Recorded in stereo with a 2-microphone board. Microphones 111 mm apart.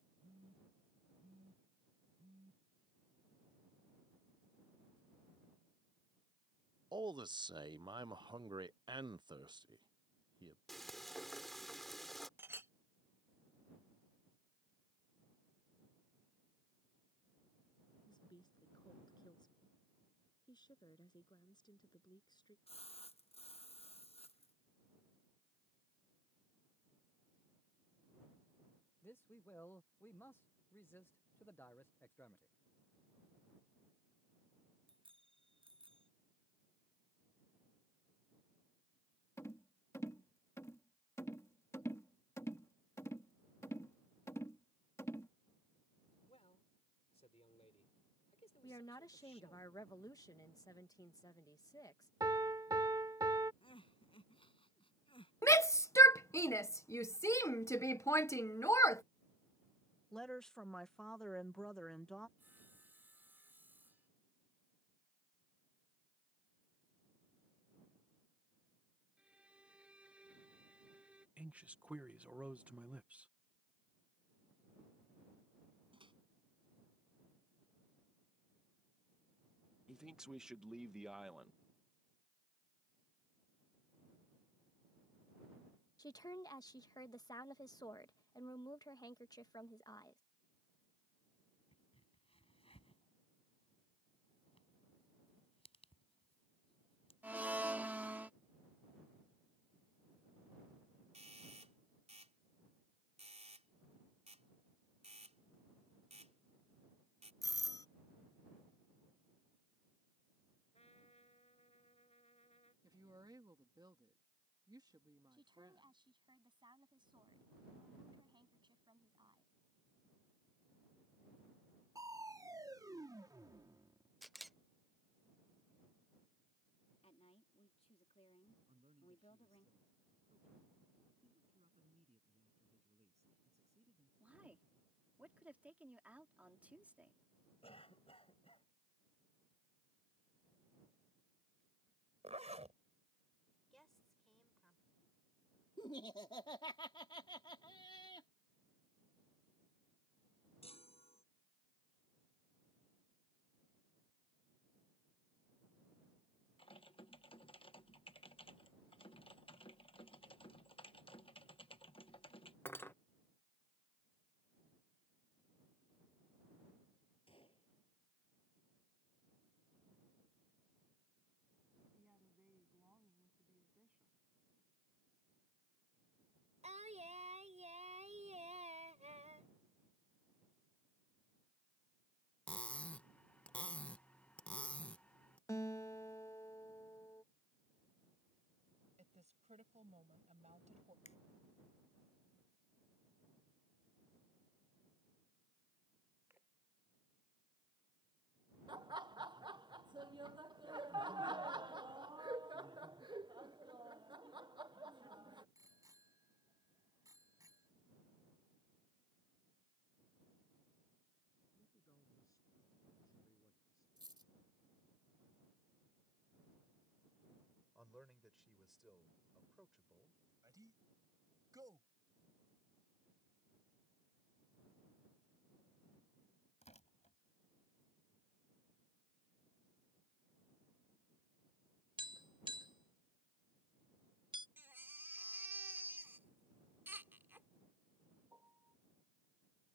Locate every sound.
0.2 s a phone buzzing: 75° right (ahead or behind)
6.9 s a man speaking: 40° right (ahead or behind)
10.7 s frying: centre (ahead or behind)
12.4 s a clink: 20° right (ahead or behind)
18.1 s a woman speaking: 40° left (ahead or behind)
22.7 s a splash: 60° left (ahead or behind)
29.0 s a man speaking: 20° left (ahead or behind)
34.9 s a bicycle bell: 50° right (ahead or behind)
39.4 s a rattle: 25° left (ahead or behind)
46.3 s a man speaking: 70° left (ahead or behind)
48.6 s a woman speaking: 35° left (ahead or behind)
52.2 s a piano: 35° right (ahead or behind)
53.6 s crying: 50° left (ahead or behind)
55.4 s a shout: 25° left (ahead or behind)
60.1 s a woman speaking: 5° left (ahead or behind)
62.4 s sawing: 15° right (ahead or behind)
69.2 s a violin: 10° right (ahead or behind)
71.4 s a man speaking: 10° right (ahead or behind)
75.9 s a microwave: 50° right (ahead or behind)
79.9 s a man speaking: 5° right (ahead or behind)
86.0 s a woman speaking: 35° left (ahead or behind)
91.7 s a crack: 55° left (ahead or behind)
97.2 s a blender: 15° right (ahead or behind)
101.1 s a doorbell: 75° right (ahead or behind)
107.4 s a doorbell: 30° left (ahead or behind)
110.7 s a trumpet: 65° left (ahead or behind)
112.8 s a woman speaking: 35° right (ahead or behind)
115.3 s a woman speaking: 45° right (ahead or behind)
122.0 s crushing: 30° right (ahead or behind)
124.2 s a camera shutter: centre (ahead or behind)
127.0 s a woman speaking: 65° left (ahead or behind)
128.7 s a man speaking: 75° right (ahead or behind)
134.2 s a woman speaking: 15° right (ahead or behind)
137.6 s a cough: 60° left (ahead or behind)
142.2 s a zipper: 75° right (ahead or behind)
143.6 s a woman speaking: 5° left (ahead or behind)
145.8 s laughter: 45° left (ahead or behind)
150.6 s a chime: 60° left (ahead or behind)
156.6 s typing on a keyboard: 50° left (ahead or behind)
162.7 s cutlery clinking: 20° left (ahead or behind)
167.3 s a gunshot: 55° left (ahead or behind)
171.9 s a woman speaking: 10° right (ahead or behind)
176.6 s singing: 85° right
182.5 s cutlery clinking: 10° left (ahead or behind)
185.5 s a guitar: 30° left (ahead or behind)
189.0 s a woman speaking: 90° right
191.1 s a finger snap: 80° left
196.3 s a splash: 15° right (ahead or behind)
198.7 s laughter: 40° right (ahead or behind)
205.6 s a bicycle bell: 30° right (ahead or behind)
211.6 s a man speaking: 30° left (ahead or behind)
214.0 s a dropped coin: 40° right (ahead or behind)
217.8 s a man speaking: 5° right (ahead or behind)
220.4 s a man speaking: 30° right (ahead or behind)
226.6 s tearing paper: 80° left
232.0 s tapping: 45° right (ahead or behind)
234.6 s a baby crying: 20° right (ahead or behind)
238.3 s a piano: 20° right (ahead or behind)